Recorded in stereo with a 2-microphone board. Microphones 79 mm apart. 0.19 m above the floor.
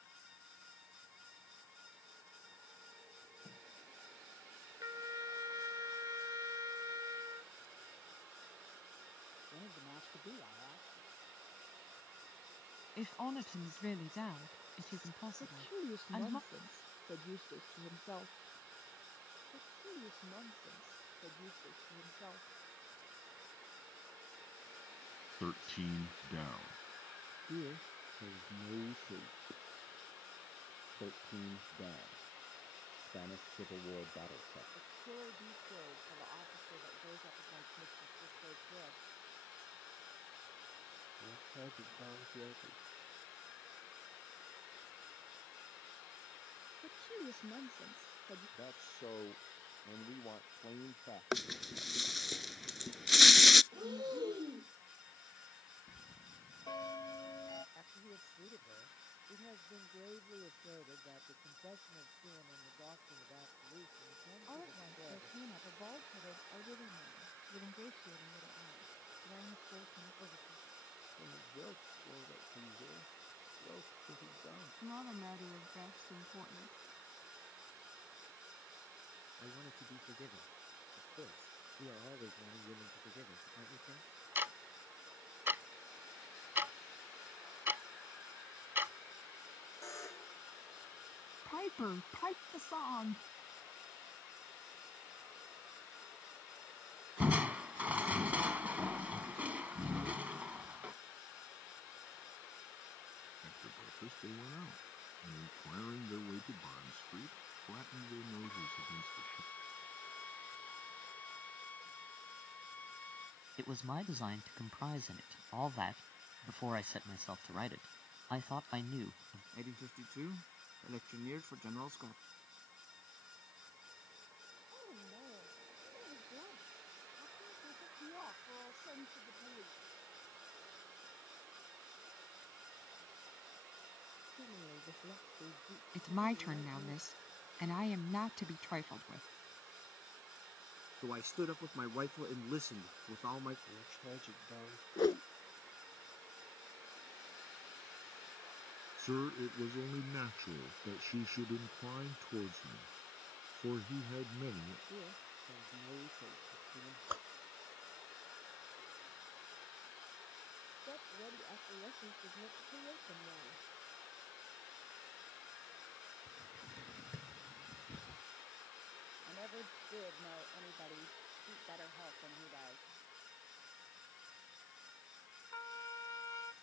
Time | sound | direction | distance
3.5 | tape being pulled | 15° left (ahead or behind) | ?
4.8 | a trumpet | 55° right (ahead or behind) | ?
9.5 | a man speaking | centre (ahead or behind) | ?
13.0 | a woman speaking | 10° left (ahead or behind) | ?
15.4 | a woman speaking | 20° left (ahead or behind) | ?
19.5 | a woman speaking | 5° left (ahead or behind) | ?
25.4 | a man speaking | 5° left (ahead or behind) | ?
27.5 | a man speaking | 60° right (ahead or behind) | ?
29.5 | a zipper | 40° right (ahead or behind) | ?
31.0 | a man speaking | 50° left (ahead or behind) | ?
34.8 | a woman speaking | 60° right (ahead or behind) | ?
41.2 | a man speaking | 20° right (ahead or behind) | ?
46.8 | a woman speaking | 10° left (ahead or behind) | ?
48.6 | a man speaking | 75° left (ahead or behind) | ?
51.3 | a rattle | centre (ahead or behind) | ?
53.7 | breathing | 85° right | ?
55.9 | a bell | 65° left (ahead or behind) | ?
57.8 | a man speaking | 45° left (ahead or behind) | ?
59.3 | a man speaking | 15° right (ahead or behind) | ?
64.5 | a woman speaking | 5° left (ahead or behind) | ?
71.2 | a man speaking | 25° left (ahead or behind) | ?
74.8 | a woman speaking | 25° right (ahead or behind) | ?
79.4 | a man speaking | 30° right (ahead or behind) | ?
84.3 | ticking | 30° right (ahead or behind) | ?
89.8 | a buzzer | 45° left (ahead or behind) | ?
91.5 | a woman speaking | 30° left (ahead or behind) | ?
97.2 | crushing | 20° right (ahead or behind) | ?
103.4 | a man speaking | 15° left (ahead or behind) | ?
108.4 | a violin | 20° left (ahead or behind) | ?
113.6 | a man speaking | 20° right (ahead or behind) | ?
119.5 | a man speaking | 35° right (ahead or behind) | ?
124.7 | a woman speaking | 60° right (ahead or behind) | ?
128.0 | a woman speaking | 5° left (ahead or behind) | ?
134.3 | a woman speaking | 10° left (ahead or behind) | ?
135.9 | a woman speaking | 5° right (ahead or behind) | ?
141.0 | a man speaking | 40° right (ahead or behind) | ?
143.7 | a man speaking | 10° right (ahead or behind) | ?
145.0 | a whoosh | 70° left (ahead or behind) | ?
149.0 | a man speaking | 45° right (ahead or behind) | ?
154.9 | a man speaking | 75° right (ahead or behind) | ?
157.1 | a whoosh | 30° right (ahead or behind) | ?
160.9 | a woman speaking | 50° left (ahead or behind) | ?
166.3 | a cupboard door | 30° left (ahead or behind) | ?
169.3 | a woman speaking | 15° right (ahead or behind) | ?
175.5 | a trumpet | 50° left (ahead or behind) | ?